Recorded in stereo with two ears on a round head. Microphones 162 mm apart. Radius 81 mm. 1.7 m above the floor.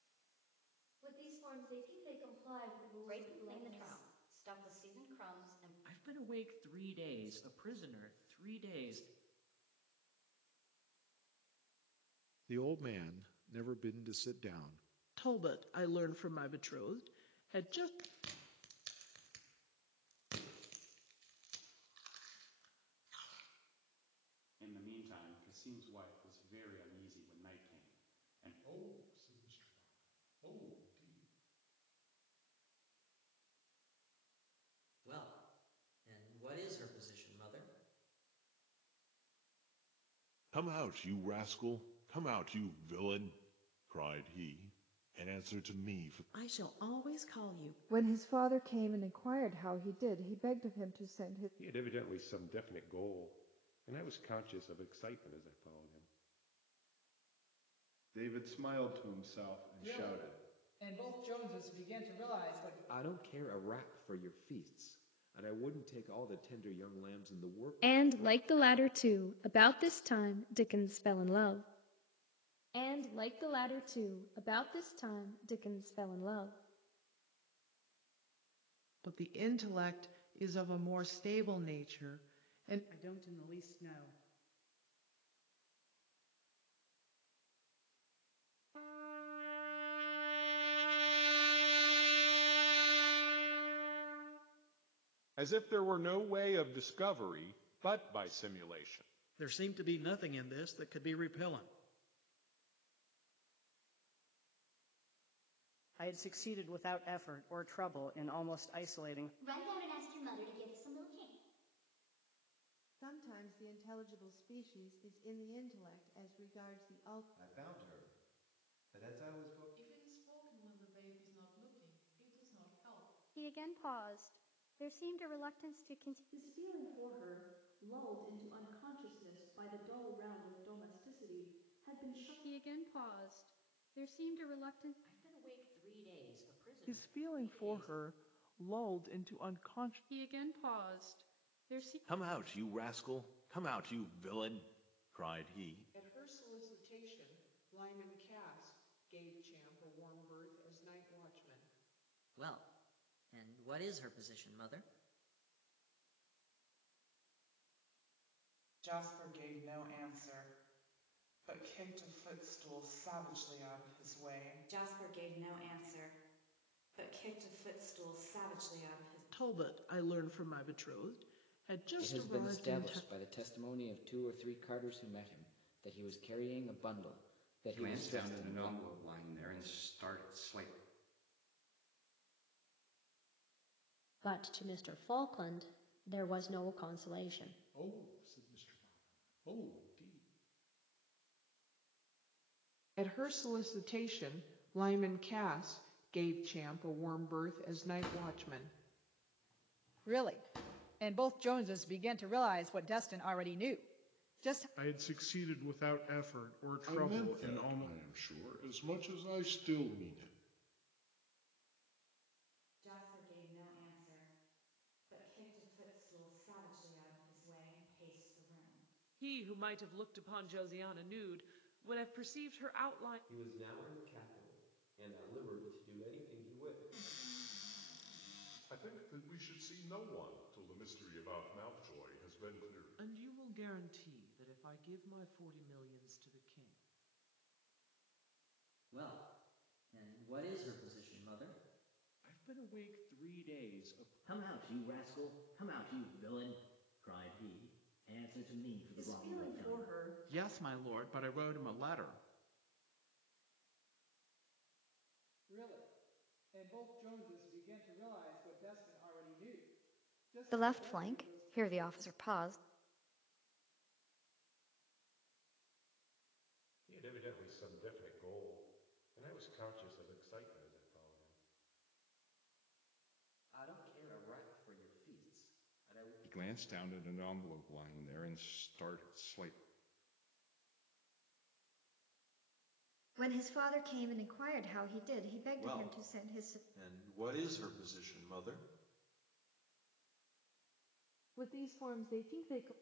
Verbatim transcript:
With these forms, they think they comply with the rules Break of and clean the politeness. trough. Stuff with seasoned crumbs and I've been awake three days, a prisoner, three days. The old man, never bidden to sit down. Talbot, I learned from my betrothed, had just... In the meantime, Cassim's wife was very uneasy when night came, and... Oh, said Mister Talbot. Oh, indeed. Well, and what is her position, Mother? Come out, you rascal! Come out, you villain! Cried he, and answer to me for... I shall always call you. When his father came and inquired how he did, he begged of him to send his... He had evidently some definite goal, and I was conscious of excitement as I followed him. David smiled to himself and yeah. shouted. And both Joneses began to realize what... I don't care a rap for your feasts, and I wouldn't take all the tender young lambs in the world. And, like the latter two, about this time, Dickens fell in love. And, like the latter two, about this time, Dickens fell in love. But the intellect is of a more stable nature, and I don't in the least know. As if there were no way of discovery but by simulation. There seemed to be nothing in this that could be repellent. I had succeeded without effort or trouble in almost isolating. Run down and ask your mother to give us some milking. Sometimes the intelligible species is in the intellect as regards the ultimate. I found her, but as I was... If it is spoken when the babe is not looking, it does not help. He again paused. There seemed a reluctance to continue. His feeling for her, lulled into unconsciousness by the dull round of domesticity, had been shut. He again paused. There seemed a reluctance. I've been awake three days, a prisoner. His feeling for her, lulled into unconscious. He again paused. There seemed. Come out, you rascal! Come out, you villain! Cried he. At her solicitation, Lyman Cass gave Champ a warm berth as night watchman. Well. And what is her position, Mother? Jasper gave no answer, but kicked a footstool savagely out of his way. Jasper gave no answer, but kicked a footstool savagely out of his way. Talbot, I learned from my betrothed, had just arrived. It has been established by the testimony of two or three carters who met him that he was carrying a bundle, that he was found an envelope lying there and started slightly. But to Mister Falkland, there was no consolation. Oh, said Mister Falkland. Oh, indeed. At her solicitation, Lyman Cass gave Champ a warm berth as night watchman. Really? And both Joneses began to realize what Destin already knew. Just I had succeeded without effort or trouble. I meant that, in almost... I am sure, as much as I still mean it. Jasper gave no answer, but kicked a footstool savagely out of his way and paced the room. He who might have looked upon Josiana nude would have perceived her outline. He was now in the capital, and at liberty to do anything he wished. I think that we should see no one till the mystery about Mountjoy has been cleared. And you will guarantee that if I give my forty millions to the king... Well, and what is her position, Mother? I've been awake three days. Of... Come out, you rascal! Come out, you villain! Cried he. Answer to me for the wrong feeling for her. Yes, my lord, but I wrote him a letter. Really? And both Joneses began to realize what Destin already knew. Just the left flank. Here the officer paused. He had evidently some definite goal, and I was conscious of excitement as I followed him. I don't care a rap for your feasts. And I... He glanced down at an envelope lying there and started slightly. When his father came and inquired how he did, he begged well, of him to send his... And what is her position, Mother? With these forms, they think they...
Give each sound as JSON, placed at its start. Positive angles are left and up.
{"t": 1.0, "sound": "a woman speaking", "side_deg": -20, "distance_m": 9.5}
{"t": 3.1, "sound": "a woman speaking", "side_deg": -40, "distance_m": 6.0}
{"t": 5.8, "sound": "a man speaking", "side_deg": -75, "distance_m": 2.5}
{"t": 12.5, "sound": "a man speaking", "side_deg": -55, "distance_m": 0.6}
{"t": 15.2, "sound": "a woman speaking", "side_deg": 65, "distance_m": 0.7}
{"t": 18.0, "sound": "chewing", "side_deg": -65, "distance_m": 3.5}
{"t": 24.6, "sound": "a man speaking", "side_deg": -20, "distance_m": 4.0}
{"t": 28.6, "sound": "a man speaking", "side_deg": -65, "distance_m": 9.5}
{"t": 35.0, "sound": "a man speaking", "side_deg": -50, "distance_m": 6.5}
{"t": 40.5, "sound": "a man speaking", "side_deg": -40, "distance_m": 0.8}
{"t": 46.3, "sound": "a woman speaking", "side_deg": 65, "distance_m": 1.5}
{"t": 47.9, "sound": "a woman speaking", "side_deg": -20, "distance_m": 0.6}
{"t": 51.6, "sound": "a man speaking", "side_deg": 45, "distance_m": 1.1}
{"t": 58.1, "sound": "a man speaking", "side_deg": -60, "distance_m": 3.0}
{"t": 59.8, "sound": "a woman speaking", "side_deg": 30, "distance_m": 9.5}
{"t": 62.9, "sound": "a man speaking", "side_deg": 40, "distance_m": 1.2}
{"t": 67.8, "sound": "a woman speaking", "side_deg": 45, "distance_m": 0.6}
{"t": 72.7, "sound": "a woman speaking", "side_deg": 25, "distance_m": 1.4}
{"t": 79.0, "sound": "a woman speaking", "side_deg": -65, "distance_m": 1.2}
{"t": 82.9, "sound": "a man speaking", "side_deg": 55, "distance_m": 2.0}
{"t": 88.8, "sound": "a trumpet", "side_deg": -35, "distance_m": 2.0}
{"t": 95.4, "sound": "a man speaking", "side_deg": -20, "distance_m": 1.0}
{"t": 99.4, "sound": "a man speaking", "side_deg": 70, "distance_m": 0.9}
{"t": 106.0, "sound": "a man speaking", "side_deg": 15, "distance_m": 0.9}
{"t": 109.4, "sound": "a woman speaking", "side_deg": -75, "distance_m": 5.5}
{"t": 113.0, "sound": "a woman speaking", "side_deg": 20, "distance_m": 2.5}
{"t": 117.4, "sound": "a man speaking", "side_deg": -50, "distance_m": 8.5}
{"t": 119.8, "sound": "a woman speaking", "side_deg": -70, "distance_m": 9.0}
{"t": 123.4, "sound": "a woman speaking", "side_deg": 10, "distance_m": 0.9}
{"t": 126.3, "sound": "a woman speaking", "side_deg": -65, "distance_m": 4.5}
{"t": 132.4, "sound": "a woman speaking", "side_deg": 65, "distance_m": 1.2}
{"t": 135.0, "sound": "a man speaking", "side_deg": 0, "distance_m": 6.5}
{"t": 136.9, "sound": "a woman speaking", "side_deg": 10, "distance_m": 0.6}
{"t": 140.1, "sound": "a woman speaking", "side_deg": -70, "distance_m": 1.3}
{"t": 142.1, "sound": "a man speaking", "side_deg": 5, "distance_m": 1.4}
{"t": 145.9, "sound": "a woman speaking", "side_deg": 40, "distance_m": 7.0}
{"t": 152.4, "sound": "a man speaking", "side_deg": -70, "distance_m": 1.6}
{"t": 158.8, "sound": "a woman speaking", "side_deg": -30, "distance_m": 7.5}
{"t": 164.7, "sound": "a woman speaking", "side_deg": -40, "distance_m": 7.0}
{"t": 169.3, "sound": "a woman speaking", "side_deg": 80, "distance_m": 1.5}
{"t": 172.0, "sound": "a man speaking", "side_deg": 30, "distance_m": 2.0}
{"t": 177.7, "sound": "a man speaking", "side_deg": -70, "distance_m": 4.0}
{"t": 184.2, "sound": "a woman speaking", "side_deg": 25, "distance_m": 1.6}
{"t": 187.7, "sound": "a man speaking", "side_deg": 40, "distance_m": 3.0}
{"t": 193.0, "sound": "a woman speaking", "side_deg": -5, "distance_m": 1.6}
{"t": 198.0, "sound": "a thud", "side_deg": 5, "distance_m": 6.5}
{"t": 200.1, "sound": "a woman speaking", "side_deg": -5, "distance_m": 0.7}
{"t": 204.8, "sound": "a man speaking", "side_deg": 70, "distance_m": 1.2}
{"t": 206.9, "sound": "a man speaking", "side_deg": -35, "distance_m": 2.5}
{"t": 212.8, "sound": "a woman speaking", "side_deg": -60, "distance_m": 7.0}
{"t": 219.2, "sound": "a woman speaking", "side_deg": -55, "distance_m": 1.1}
{"t": 223.3, "sound": "a man speaking", "side_deg": -30, "distance_m": 8.0}
{"t": 226.9, "sound": "a cupboard door", "side_deg": 70, "distance_m": 7.0}
{"t": 228.7, "sound": "a man speaking", "side_deg": 20, "distance_m": 6.5}
{"t": 233.0, "sound": "a woman speaking", "side_deg": -85, "distance_m": 2.0}
{"t": 238.9, "sound": "a man speaking", "side_deg": -60, "distance_m": 4.0}
{"t": 242.2, "sound": "a man speaking", "side_deg": 50, "distance_m": 3.0}
{"t": 244.3, "sound": "a man speaking", "side_deg": 65, "distance_m": 3.5}
{"t": 249.0, "sound": "a woman speaking", "side_deg": -85, "distance_m": 6.0}
{"t": 250.3, "sound": "a woman speaking", "side_deg": -75, "distance_m": 1.7}
{"t": 255.5, "sound": "a woman speaking", "side_deg": -35, "distance_m": 4.5}
{"t": 260.5, "sound": "a woman speaking", "side_deg": 0, "distance_m": 0.8}
{"t": 266.9, "sound": "a man speaking", "side_deg": 35, "distance_m": 6.5}
{"t": 273.5, "sound": "a man speaking", "side_deg": 35, "distance_m": 9.5}
{"t": 276.2, "sound": "a man speaking", "side_deg": 45, "distance_m": 1.5}
{"t": 283.2, "sound": "a woman speaking", "side_deg": -70, "distance_m": 2.5}
{"t": 285.6, "sound": "a man speaking", "side_deg": -20, "distance_m": 4.0}
{"t": 291.4, "sound": "a woman speaking", "side_deg": 15, "distance_m": 1.2}